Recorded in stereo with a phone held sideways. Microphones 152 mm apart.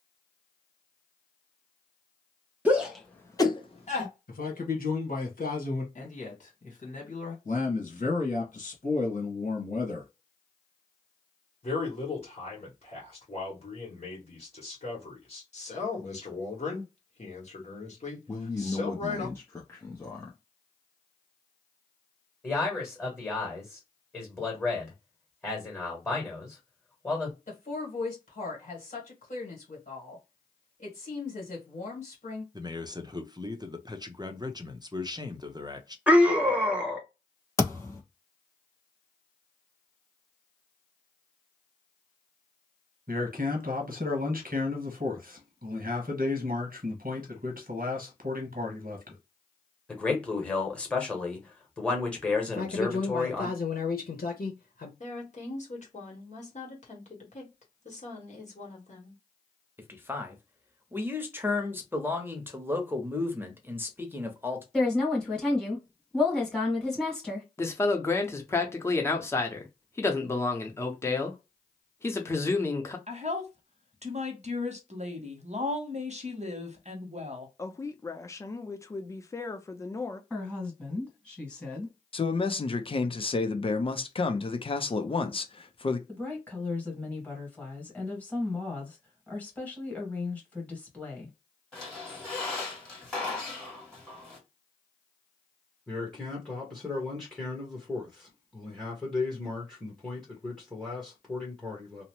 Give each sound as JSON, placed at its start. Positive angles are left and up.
{"t": 2.6, "sound": "a shout", "side_deg": -10, "distance_m": 1.2}
{"t": 4.3, "sound": "a man speaking", "side_deg": 65, "distance_m": 1.2}
{"t": 6.0, "sound": "a man speaking", "side_deg": 55, "distance_m": 1.7}
{"t": 7.5, "sound": "a man speaking", "side_deg": 55, "distance_m": 1.7}
{"t": 11.6, "sound": "a man speaking", "side_deg": 45, "distance_m": 1.3}
{"t": 15.5, "sound": "a man speaking", "side_deg": 50, "distance_m": 1.3}
{"t": 18.3, "sound": "a man speaking", "side_deg": 15, "distance_m": 0.6}
{"t": 22.4, "sound": "a man speaking", "side_deg": 10, "distance_m": 1.5}
{"t": 27.5, "sound": "a woman speaking", "side_deg": 50, "distance_m": 1.5}
{"t": 32.5, "sound": "a man speaking", "side_deg": -30, "distance_m": 0.6}
{"t": 36.1, "sound": "a scream", "side_deg": -10, "distance_m": 0.9}
{"t": 37.6, "sound": "a thud", "side_deg": 15, "distance_m": 1.6}
{"t": 43.1, "sound": "a man speaking", "side_deg": -65, "distance_m": 1.1}
{"t": 49.9, "sound": "a man speaking", "side_deg": 10, "distance_m": 0.9}
{"t": 52.5, "sound": "a man speaking", "side_deg": 75, "distance_m": 0.7}
{"t": 55.0, "sound": "a woman speaking", "side_deg": 50, "distance_m": 1.3}
{"t": 59.8, "sound": "a man speaking", "side_deg": -15, "distance_m": 0.8}
{"t": 64.7, "sound": "a woman speaking", "side_deg": 5, "distance_m": 1.6}
{"t": 67.6, "sound": "a man speaking", "side_deg": 15, "distance_m": 0.7}
{"t": 73.1, "sound": "a woman speaking", "side_deg": -45, "distance_m": 0.9}
{"t": 77.6, "sound": "a woman speaking", "side_deg": 20, "distance_m": 0.5}
{"t": 80.3, "sound": "a woman speaking", "side_deg": 5, "distance_m": 1.7}
{"t": 82.1, "sound": "a man speaking", "side_deg": 35, "distance_m": 0.5}
{"t": 86.1, "sound": "a woman speaking", "side_deg": 10, "distance_m": 1.6}
{"t": 91.7, "sound": "a squeak", "side_deg": 5, "distance_m": 1.6}
{"t": 95.9, "sound": "a man speaking", "side_deg": 0, "distance_m": 1.0}